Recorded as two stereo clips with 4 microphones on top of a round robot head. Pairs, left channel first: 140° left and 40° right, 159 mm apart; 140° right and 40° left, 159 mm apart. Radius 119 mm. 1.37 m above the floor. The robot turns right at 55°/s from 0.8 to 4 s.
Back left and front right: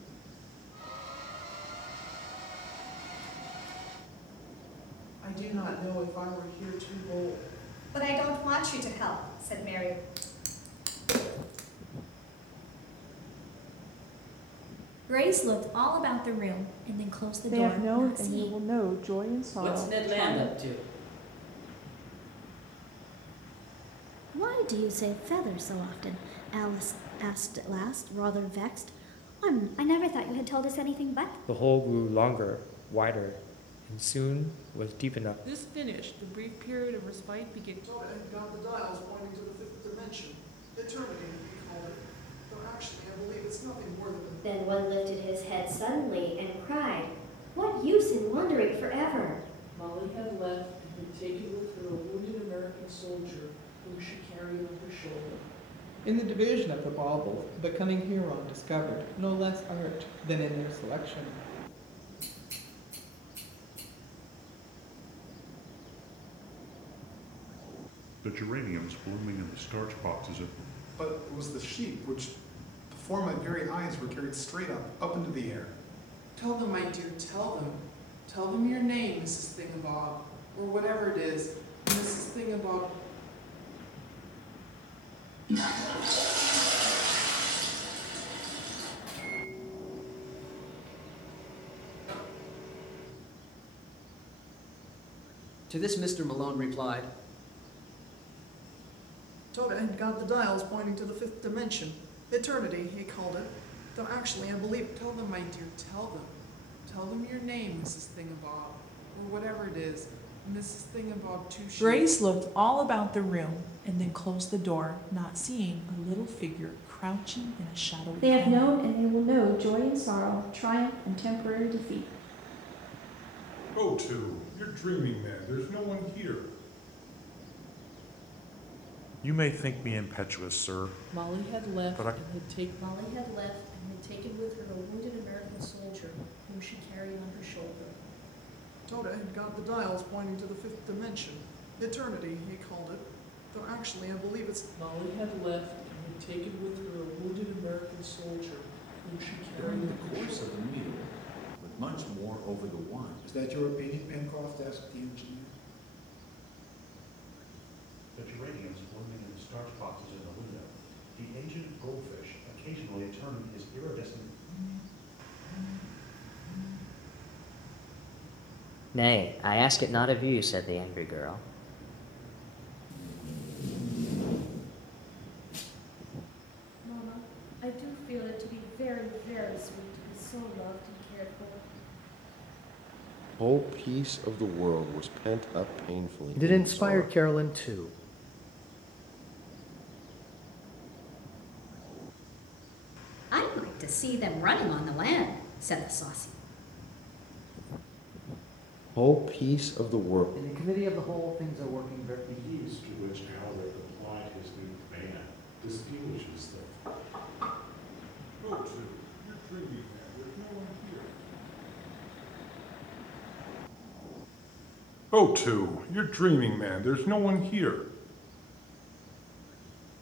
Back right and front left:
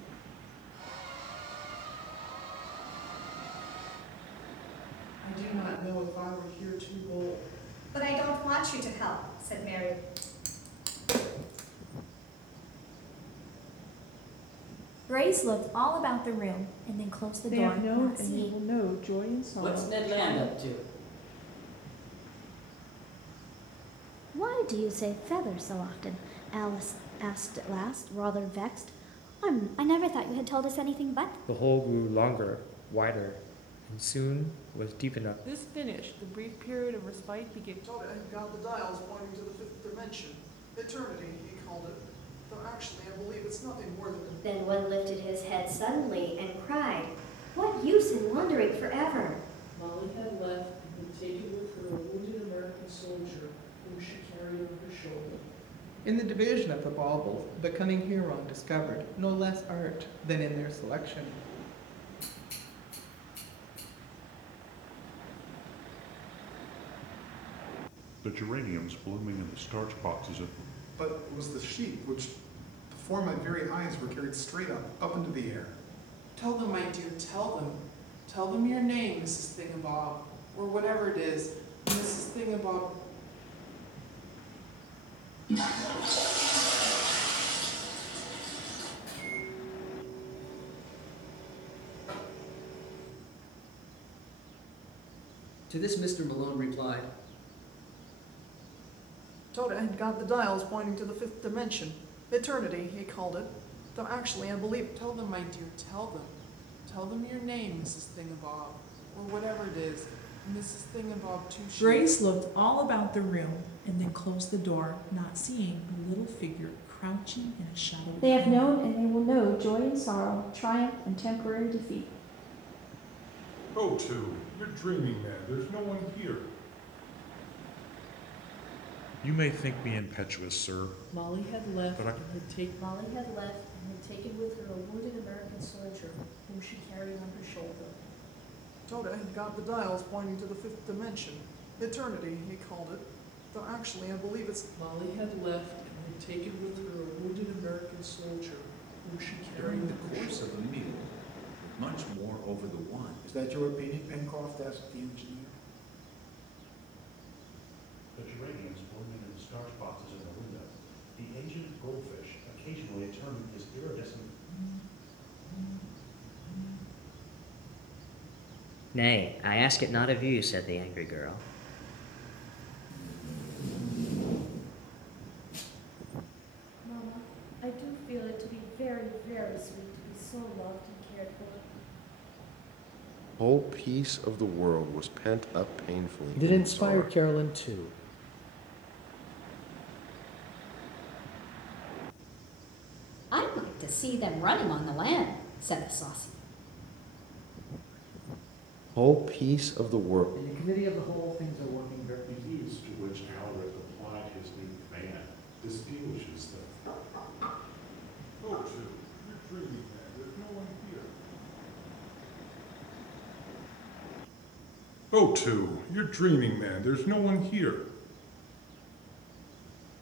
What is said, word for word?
I do not know if I were here to bowl. But I don't want you to help, said Mary. Grace looked all about the room and then closed the they door. They have known and you will know joy and sorrow. What's Ned Land up to? Why do you say feather so often? Alice asked at last, rather vexed. Oh, I never thought you had told us anything but. The hole grew longer, wider, and soon was deep enough. This finished, the brief period of respite began. Thought I had got the dials pointing to the fifth dimension. Eternity, he called it. Though actually, I believe it's nothing more than. Then one lifted his head suddenly and cried, "What use in wandering forever?" Molly had left and been taken with her a wounded American soldier whom she carried on her shoulder. In the division of the baubles, the cunning Huron discovered no less art than in their selection. The geraniums blooming in the starch boxes of But it was the sheep which, before my very eyes, were carried straight up, up into the air. Tell them, my dear, tell them. Tell them your name, Missus Thingabob, or whatever it is, Missus Thingabob. To this Mister Malone replied, Toda had got the dials pointing to the fifth dimension. Eternity, he called it. Though actually, I believe. Tell them, my dear, tell them. Tell them your name, Missus Thingabob, or whatever it is, Missus Thingabob too. Grace looked all about the room and then closed the door, not seeing a little figure crouching in a shadowy. They have known and they will know joy and sorrow, triumph and temporary defeat. Oh, too, you're dreaming, man. There's no one here. You may think me impetuous, sir. Molly had left but I... and had taken Molly had left and had taken with her a wounded American soldier whom she carried on her shoulder. Toda had got the dials pointing to the fifth dimension. Eternity, he called it. Though actually, I believe it's. Molly had left and had taken with her a wounded American soldier whom she carried. During the course of the meal, with much more over the wine. Is that your opinion, Pencroft? Asked the engineer. The geraniums blooming in the starch boxes in the window. The ancient goldfish, occasionally turning his iridescent. Nay, I ask it not of you, said the angry girl. Mama, I do feel it to be very, very sweet to be so loved and cared for. The whole peace of the world was pent up painfully. It inspired Carolyn too. I'd like to see them running on the land, said the saucy. Whole piece of the world. In the committee of the whole, things are working very. The ease to which Albert applied his new command distinguishes them. Oh, too, you're dreaming, man. There's no one here. Oh, too, you're dreaming, man. There's no one here.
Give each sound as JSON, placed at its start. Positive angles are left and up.
{"t": 5.2, "sound": "a woman speaking", "azimuth_deg": -145, "distance_m": 6.0}
{"t": 7.9, "sound": "a woman speaking", "azimuth_deg": -175, "distance_m": 3.0}
{"t": 10.2, "sound": "a crack", "azimuth_deg": -20, "distance_m": 1.2}
{"t": 15.1, "sound": "a woman speaking", "azimuth_deg": -65, "distance_m": 1.4}
{"t": 17.5, "sound": "a woman speaking", "azimuth_deg": -110, "distance_m": 0.6}
{"t": 19.6, "sound": "a man speaking", "azimuth_deg": -80, "distance_m": 3.0}
{"t": 24.3, "sound": "a woman speaking", "azimuth_deg": -45, "distance_m": 0.5}
{"t": 29.8, "sound": "a woman speaking", "azimuth_deg": 100, "distance_m": 0.7}
{"t": 31.5, "sound": "a man speaking", "azimuth_deg": -175, "distance_m": 0.6}
{"t": 35.5, "sound": "a woman speaking", "azimuth_deg": -40, "distance_m": 0.8}
{"t": 37.8, "sound": "a woman speaking", "azimuth_deg": -55, "distance_m": 5.5}
{"t": 44.4, "sound": "a woman speaking", "azimuth_deg": 5, "distance_m": 4.0}
{"t": 49.8, "sound": "a woman speaking", "azimuth_deg": -120, "distance_m": 4.5}
{"t": 56.0, "sound": "a woman speaking", "azimuth_deg": 15, "distance_m": 1.5}
{"t": 62.2, "sound": "scissors", "azimuth_deg": -110, "distance_m": 7.5}
{"t": 68.2, "sound": "a man speaking", "azimuth_deg": -15, "distance_m": 0.9}
{"t": 70.6, "sound": "a man speaking", "azimuth_deg": 50, "distance_m": 2.5}
{"t": 76.4, "sound": "a woman speaking", "azimuth_deg": -10, "distance_m": 3.0}
{"t": 81.9, "sound": "a gunshot", "azimuth_deg": 165, "distance_m": 0.9}
{"t": 85.5, "sound": "a toilet flushing", "azimuth_deg": -80, "distance_m": 4.0}
{"t": 89.0, "sound": "a microwave", "azimuth_deg": -120, "distance_m": 8.0}
{"t": 92.1, "sound": "knocking", "azimuth_deg": -70, "distance_m": 6.0}
{"t": 95.7, "sound": "a man speaking", "azimuth_deg": -130, "distance_m": 1.5}
{"t": 99.5, "sound": "a woman speaking", "azimuth_deg": -45, "distance_m": 1.4}
{"t": 105.0, "sound": "a woman speaking", "azimuth_deg": -25, "distance_m": 1.5}
{"t": 111.8, "sound": "a woman speaking", "azimuth_deg": -125, "distance_m": 1.0}
{"t": 118.2, "sound": "a woman speaking", "azimuth_deg": -75, "distance_m": 0.9}
{"t": 123.8, "sound": "a man speaking", "azimuth_deg": 155, "distance_m": 2.5}
{"t": 129.2, "sound": "a man speaking", "azimuth_deg": -145, "distance_m": 0.8}
{"t": 131.1, "sound": "a woman speaking", "azimuth_deg": -95, "distance_m": 1.0}
{"t": 132.8, "sound": "a woman speaking", "azimuth_deg": -70, "distance_m": 2.0}
{"t": 138.9, "sound": "a woman speaking", "azimuth_deg": -35, "distance_m": 1.3}
{"t": 144.8, "sound": "a woman speaking", "azimuth_deg": 20, "distance_m": 2.5}
{"t": 149.6, "sound": "a man speaking", "azimuth_deg": 25, "distance_m": 2.5}
{"t": 153.2, "sound": "a man speaking", "azimuth_deg": 115, "distance_m": 2.0}
{"t": 158.2, "sound": "a man speaking", "azimuth_deg": -90, "distance_m": 7.0}
{"t": 164.5, "sound": "a phone buzzing", "azimuth_deg": -130, "distance_m": 3.5}
{"t": 168.9, "sound": "a man speaking", "azimuth_deg": -155, "distance_m": 0.8}
{"t": 172.9, "sound": "tape being pulled", "azimuth_deg": 180, "distance_m": 0.9}
{"t": 176.8, "sound": "a woman speaking", "azimuth_deg": 175, "distance_m": 2.0}
{"t": 183.4, "sound": "a man speaking", "azimuth_deg": 15, "distance_m": 0.5}
{"t": 186.4, "sound": "a man speaking", "azimuth_deg": -145, "distance_m": 0.5}
{"t": 193.3, "sound": "a woman speaking", "azimuth_deg": 160, "distance_m": 1.4}
{"t": 199.0, "sound": "a man speaking", "azimuth_deg": 85, "distance_m": 0.7}
{"t": 200.3, "sound": "a man speaking", "azimuth_deg": -120, "distance_m": 1.3}
{"t": 202.3, "sound": "a man speaking", "azimuth_deg": -25, "distance_m": 4.5}
{"t": 206.8, "sound": "knocking", "azimuth_deg": -125, "distance_m": 7.5}
{"t": 208.4, "sound": "a man speaking", "azimuth_deg": -75, "distance_m": 1.9}
{"t": 215.1, "sound": "a man speaking", "azimuth_deg": -140, "distance_m": 1.1}